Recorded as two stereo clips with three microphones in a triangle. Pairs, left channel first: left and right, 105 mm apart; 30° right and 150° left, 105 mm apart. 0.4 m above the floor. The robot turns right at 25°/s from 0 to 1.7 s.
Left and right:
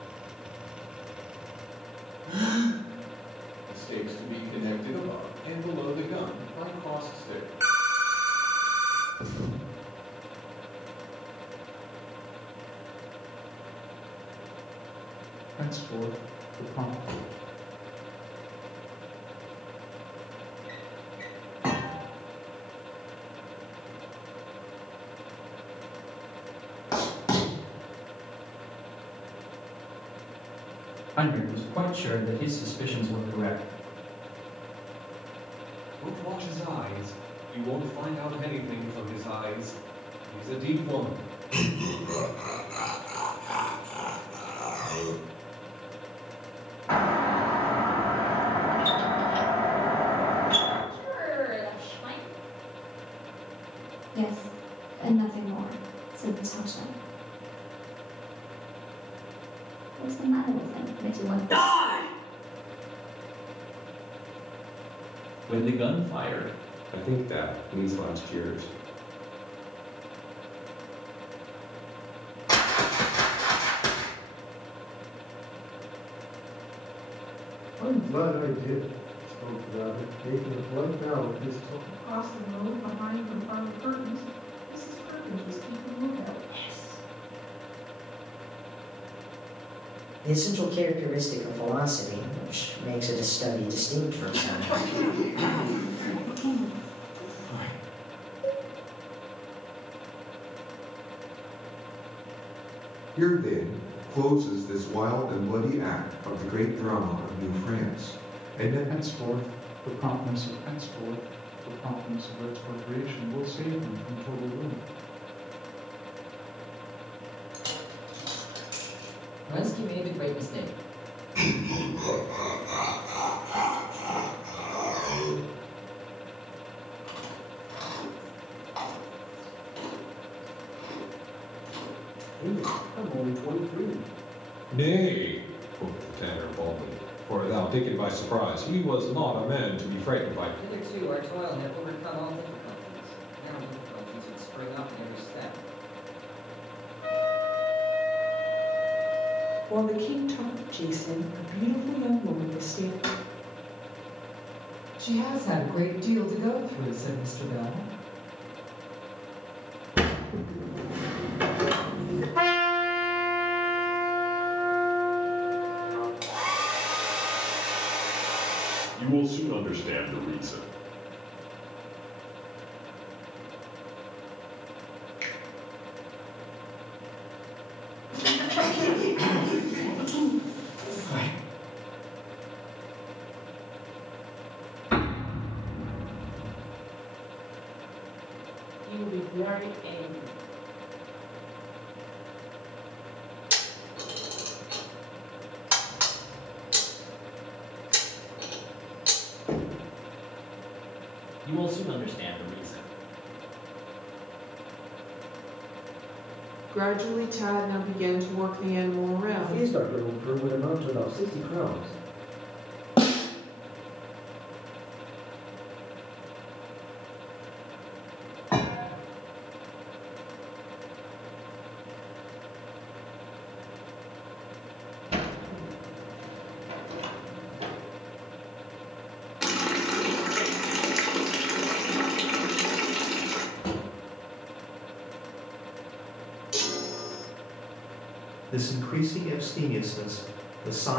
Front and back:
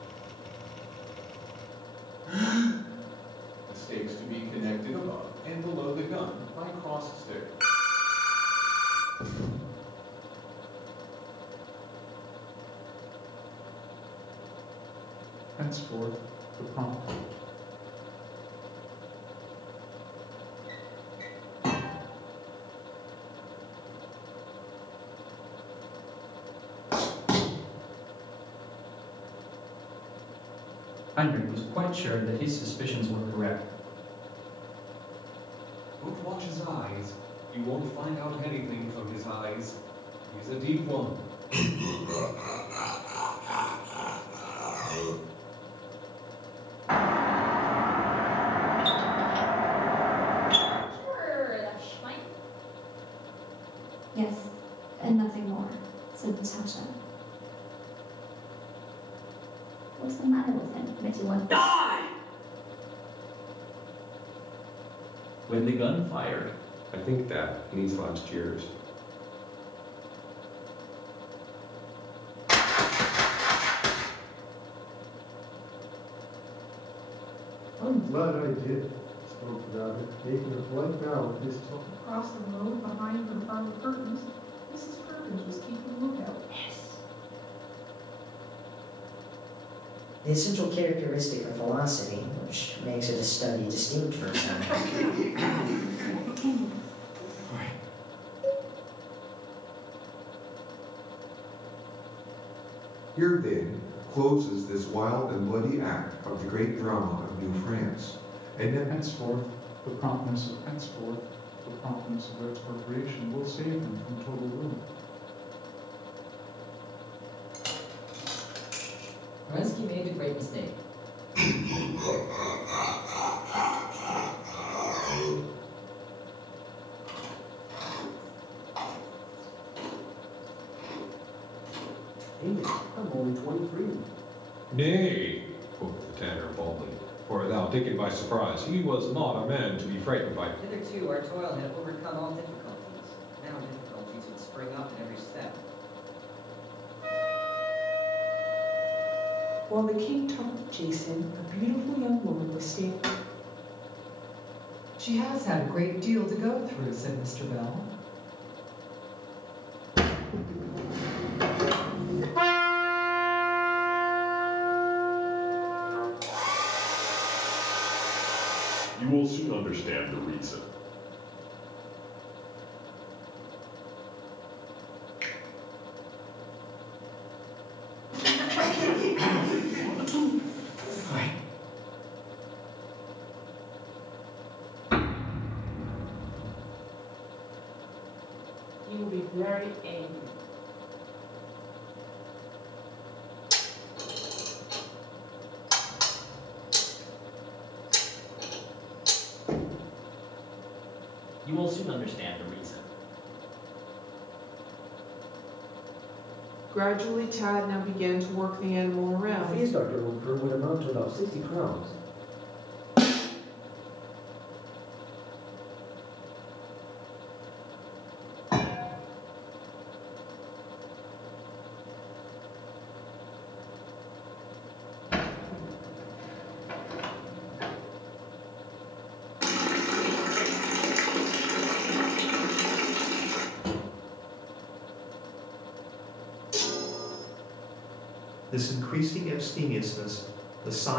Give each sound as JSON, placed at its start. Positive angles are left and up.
{"t": 2.3, "sound": "a gasp", "azimuth_deg": -130, "distance_m": 0.9}
{"t": 3.7, "sound": "a man speaking", "azimuth_deg": 105, "distance_m": 1.7}
{"t": 7.6, "sound": "a phone ringing", "azimuth_deg": -120, "distance_m": 0.9}
{"t": 9.1, "sound": "a thud", "azimuth_deg": -55, "distance_m": 0.5}
{"t": 15.6, "sound": "a man speaking", "azimuth_deg": 110, "distance_m": 0.8}
{"t": 17.0, "sound": "a drawer", "azimuth_deg": 15, "distance_m": 1.0}
{"t": 21.6, "sound": "a thud", "azimuth_deg": -15, "distance_m": 1.1}
{"t": 26.9, "sound": "writing", "azimuth_deg": 40, "distance_m": 1.4}
{"t": 31.2, "sound": "a man speaking", "azimuth_deg": 65, "distance_m": 1.4}
{"t": 36.0, "sound": "a man speaking", "azimuth_deg": -35, "distance_m": 1.5}
{"t": 41.5, "sound": "laughter", "azimuth_deg": 25, "distance_m": 0.8}
{"t": 46.9, "sound": "a doorbell", "azimuth_deg": 95, "distance_m": 1.4}
{"t": 50.9, "sound": "a woman speaking", "azimuth_deg": 10, "distance_m": 1.9}
{"t": 54.1, "sound": "a woman speaking", "azimuth_deg": 85, "distance_m": 1.7}
{"t": 60.0, "sound": "a woman speaking", "azimuth_deg": -50, "distance_m": 1.0}
{"t": 61.5, "sound": "a shout", "azimuth_deg": 105, "distance_m": 0.8}
{"t": 65.5, "sound": "a man speaking", "azimuth_deg": 0, "distance_m": 1.2}
{"t": 66.9, "sound": "a man speaking", "azimuth_deg": 75, "distance_m": 0.8}
{"t": 72.5, "sound": "a whoosh", "azimuth_deg": 50, "distance_m": 1.3}
{"t": 77.8, "sound": "a man speaking", "azimuth_deg": 25, "distance_m": 1.5}
{"t": 81.8, "sound": "a woman speaking", "azimuth_deg": 45, "distance_m": 1.7}
{"t": 86.5, "sound": "whispering", "azimuth_deg": 40, "distance_m": 0.9}
{"t": 90.2, "sound": "a man speaking", "azimuth_deg": -60, "distance_m": 1.2}
{"t": 94.2, "sound": "throat clearing", "azimuth_deg": 65, "distance_m": 0.8}
{"t": 98.4, "sound": "a cowbell", "azimuth_deg": 55, "distance_m": 0.9}
{"t": 103.2, "sound": "a man speaking", "azimuth_deg": 15, "distance_m": 1.3}
{"t": 108.9, "sound": "a man speaking", "azimuth_deg": 0, "distance_m": 1.3}
{"t": 110.7, "sound": "a man speaking", "azimuth_deg": -35, "distance_m": 0.8}
{"t": 117.5, "sound": "a dropped coin", "azimuth_deg": -130, "distance_m": 1.0}
{"t": 119.5, "sound": "a man speaking", "azimuth_deg": 20, "distance_m": 1.7}
{"t": 121.3, "sound": "laughter", "azimuth_deg": -55, "distance_m": 1.6}
{"t": 127.0, "sound": "chewing", "azimuth_deg": 5, "distance_m": 1.6}
{"t": 132.4, "sound": "a man speaking", "azimuth_deg": 120, "distance_m": 1.2}
{"t": 134.7, "sound": "a man speaking", "azimuth_deg": 90, "distance_m": 0.9}
{"t": 140.6, "sound": "a man speaking", "azimuth_deg": 75, "distance_m": 1.3}
{"t": 147.0, "sound": "a flute", "azimuth_deg": 100, "distance_m": 1.6}
{"t": 149.7, "sound": "a woman speaking", "azimuth_deg": 130, "distance_m": 0.9}
{"t": 153.0, "sound": "footsteps", "azimuth_deg": 60, "distance_m": 1.8}
{"t": 155.0, "sound": "a woman speaking", "azimuth_deg": 65, "distance_m": 1.4}
{"t": 160.0, "sound": "a sliding door", "azimuth_deg": -160, "distance_m": 0.7}
{"t": 162.3, "sound": "a trumpet", "azimuth_deg": -30, "distance_m": 1.3}
{"t": 166.2, "sound": "a hair dryer", "azimuth_deg": -165, "distance_m": 0.7}
{"t": 169.0, "sound": "a man speaking", "azimuth_deg": -70, "distance_m": 1.0}
{"t": 175.2, "sound": "a finger snap", "azimuth_deg": 35, "distance_m": 0.8}
{"t": 178.1, "sound": "throat clearing", "azimuth_deg": 50, "distance_m": 1.5}
{"t": 184.9, "sound": "an explosion", "azimuth_deg": 15, "distance_m": 1.8}
{"t": 188.9, "sound": "a woman speaking", "azimuth_deg": 90, "distance_m": 1.5}
{"t": 193.5, "sound": "a camera shutter", "azimuth_deg": -30, "distance_m": 1.2}
{"t": 199.5, "sound": "knocking", "azimuth_deg": 140, "distance_m": 0.8}
{"t": 201.4, "sound": "a man speaking", "azimuth_deg": 45, "distance_m": 1.0}
{"t": 206.7, "sound": "a woman speaking", "azimuth_deg": -145, "distance_m": 0.9}
{"t": 209.4, "sound": "a man speaking", "azimuth_deg": -145, "distance_m": 1.2}
{"t": 213.0, "sound": "a snare drum", "azimuth_deg": 60, "distance_m": 1.0}
{"t": 218.5, "sound": "a thud", "azimuth_deg": 20, "distance_m": 1.4}
{"t": 225.1, "sound": "a sliding door", "azimuth_deg": -105, "distance_m": 0.5}
{"t": 229.4, "sound": "a running tap", "azimuth_deg": -170, "distance_m": 0.6}
{"t": 233.6, "sound": "a drawer", "azimuth_deg": 120, "distance_m": 1.2}
{"t": 236.5, "sound": "a chime", "azimuth_deg": -170, "distance_m": 1.0}
{"t": 238.5, "sound": "a man speaking", "azimuth_deg": 50, "distance_m": 0.8}